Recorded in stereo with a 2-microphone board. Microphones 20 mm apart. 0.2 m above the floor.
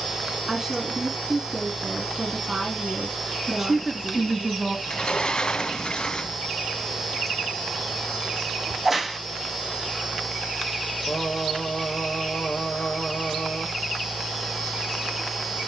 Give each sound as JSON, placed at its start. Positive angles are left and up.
{"t": 0.5, "sound": "a woman speaking", "side_deg": -25, "distance_m": 2.5}
{"t": 3.5, "sound": "a woman speaking", "side_deg": -10, "distance_m": 1.5}
{"t": 4.9, "sound": "a sliding door", "side_deg": 50, "distance_m": 0.5}
{"t": 8.7, "sound": "a crack", "side_deg": 0, "distance_m": 1.6}
{"t": 11.1, "sound": "singing", "side_deg": 65, "distance_m": 2.0}